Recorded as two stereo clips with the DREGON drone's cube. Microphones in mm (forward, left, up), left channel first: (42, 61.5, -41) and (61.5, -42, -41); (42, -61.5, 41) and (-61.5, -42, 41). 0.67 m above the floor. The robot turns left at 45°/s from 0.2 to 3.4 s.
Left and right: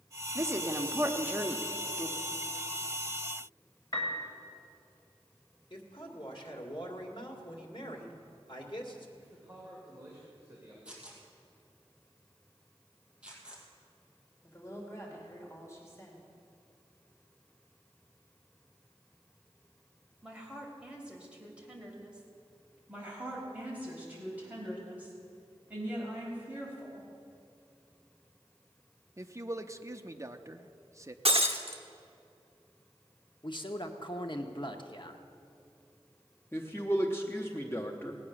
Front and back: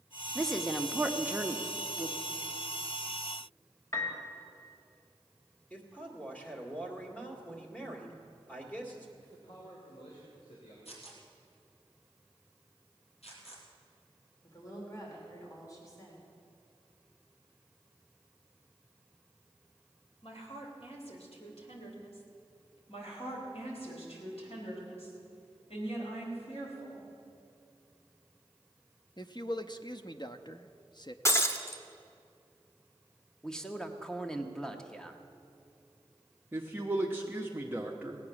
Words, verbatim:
This is an important journey. If Pugwash had a watery mouth when he married, I guess it's the power of the relationship, said the other. But the little grub had heard all she said. My heart answers to your tenderness. My heart answers to your tenderness, and yet I am fearful. If you will excuse me, Doctor, sit. We sowed our corn in blood here. If you will excuse me, Doctor,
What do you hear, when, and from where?
0.3 s a woman speaking: 85° right, 0.8 m; by 2.1 s 160° right, 0.8 m
3.9 s a piano: 45° left, 2.5 m
5.7 s a man speaking: 65° left, 2.0 m
9.2 s a man speaking: 15° right, 2.5 m
10.8 s tearing paper: straight ahead, 3 m
14.4 s a woman speaking: 40° left, 3 m
20.2 s a woman speaking: straight ahead, 2.5 m
22.9 s a woman speaking: 5° right, 4.5 m
29.2 s a man speaking: 35° right, 0.6 m
31.2 s breaking glass: 75° right, 0.9 m
33.4 s a man speaking: 70° left, 1.0 m
36.5 s a man speaking: 120° left, 0.9 m